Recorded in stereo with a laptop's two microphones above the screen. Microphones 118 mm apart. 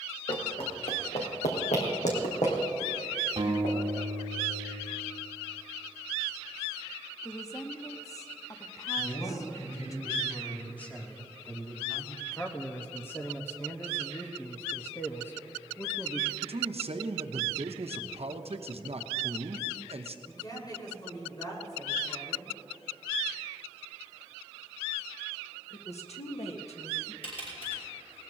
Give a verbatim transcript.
The resemblance of a palace. You want to continue with your setting, but you would not. The carpenter has been setting up standards and routines for the stables, which will be between saying that the business of politics is not clean and. You can't make us believe that, said the father. It was too late to repeat.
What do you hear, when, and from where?
0.3 s running footsteps: 45° left (ahead or behind), 2.5 m; by 3.8 s 75° left (ahead or behind), 4.5 m
3.4 s a guitar: 55° right (ahead or behind), 1.7 m
7.2 s a woman speaking: 25° left (ahead or behind), 1.2 m
9.0 s a man speaking: 85° left, 5.5 m
10.7 s a man speaking: 15° left (ahead or behind), 3 m
12.3 s a man speaking: 20° left (ahead or behind), 1.3 m
16.4 s a man speaking: 55° right (ahead or behind), 0.9 m
20.2 s a woman speaking: 35° left (ahead or behind), 5 m
25.7 s a woman speaking: 65° left (ahead or behind), 1.6 m
27.2 s typing on a keyboard: 55° left (ahead or behind), 6 m